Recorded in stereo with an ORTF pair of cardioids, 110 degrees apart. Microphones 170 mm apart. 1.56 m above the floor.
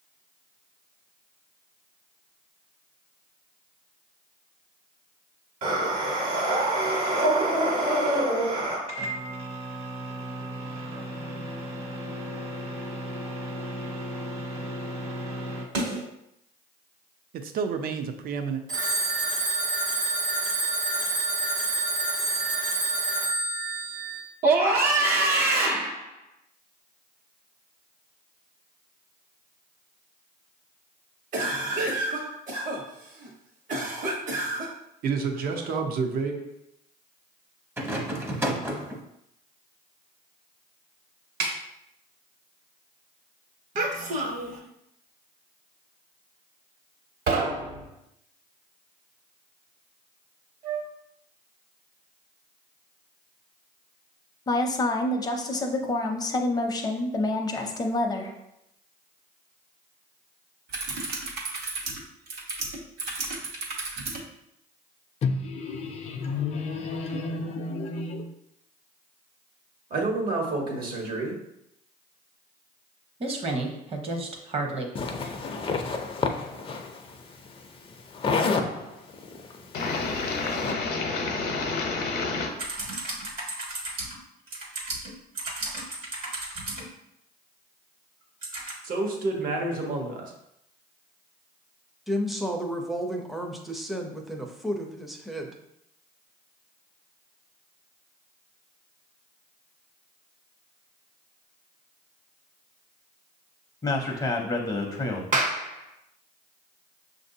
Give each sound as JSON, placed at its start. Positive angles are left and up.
{"t": 5.6, "sound": "breathing", "azimuth_deg": -55, "distance_m": 1.4}
{"t": 8.9, "sound": "a microwave", "azimuth_deg": -35, "distance_m": 1.0}
{"t": 15.8, "sound": "a snare drum", "azimuth_deg": -70, "distance_m": 1.5}
{"t": 17.3, "sound": "a man speaking", "azimuth_deg": -60, "distance_m": 0.6}
{"t": 18.7, "sound": "a phone ringing", "azimuth_deg": -50, "distance_m": 1.5}
{"t": 24.4, "sound": "a scream", "azimuth_deg": -65, "distance_m": 0.9}
{"t": 31.3, "sound": "a cough", "azimuth_deg": -50, "distance_m": 1.1}
{"t": 35.0, "sound": "a man speaking", "azimuth_deg": -65, "distance_m": 0.8}
{"t": 37.8, "sound": "a rattle", "azimuth_deg": -15, "distance_m": 0.7}
{"t": 41.4, "sound": "a snare drum", "azimuth_deg": -65, "distance_m": 1.5}
{"t": 43.8, "sound": "a child speaking", "azimuth_deg": -50, "distance_m": 1.5}
{"t": 47.3, "sound": "knocking", "azimuth_deg": -65, "distance_m": 1.5}
{"t": 50.6, "sound": "a flute", "azimuth_deg": -65, "distance_m": 1.5}
{"t": 54.5, "sound": "a woman speaking", "azimuth_deg": 20, "distance_m": 0.6}
{"t": 60.7, "sound": "typing on a keyboard", "azimuth_deg": -65, "distance_m": 1.1}
{"t": 65.2, "sound": "a microwave", "azimuth_deg": 40, "distance_m": 0.5}
{"t": 69.9, "sound": "a man speaking", "azimuth_deg": -65, "distance_m": 1.3}
{"t": 73.2, "sound": "a woman speaking", "azimuth_deg": -35, "distance_m": 0.9}
{"t": 75.0, "sound": "a zipper", "azimuth_deg": 30, "distance_m": 0.5}
{"t": 79.7, "sound": "boiling", "azimuth_deg": 70, "distance_m": 0.8}
{"t": 82.6, "sound": "typing on a keyboard", "azimuth_deg": -55, "distance_m": 1.5}
{"t": 88.8, "sound": "a man speaking", "azimuth_deg": -60, "distance_m": 1.1}
{"t": 92.1, "sound": "a woman speaking", "azimuth_deg": 0, "distance_m": 0.5}
{"t": 103.8, "sound": "a man speaking", "azimuth_deg": 25, "distance_m": 0.6}
{"t": 105.3, "sound": "a clap", "azimuth_deg": -50, "distance_m": 1.0}